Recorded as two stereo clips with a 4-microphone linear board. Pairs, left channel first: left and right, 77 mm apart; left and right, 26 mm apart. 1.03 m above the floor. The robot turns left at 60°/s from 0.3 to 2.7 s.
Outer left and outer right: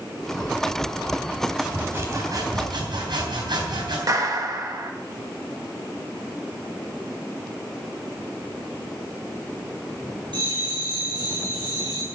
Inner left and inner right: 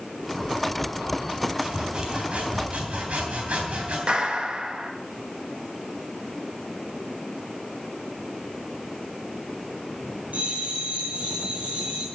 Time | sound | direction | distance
1.6 | sawing | 10° right | 3.5 m
4.1 | a clap | 50° right (ahead or behind) | 1.4 m
10.3 | a bell | 85° right | 8 m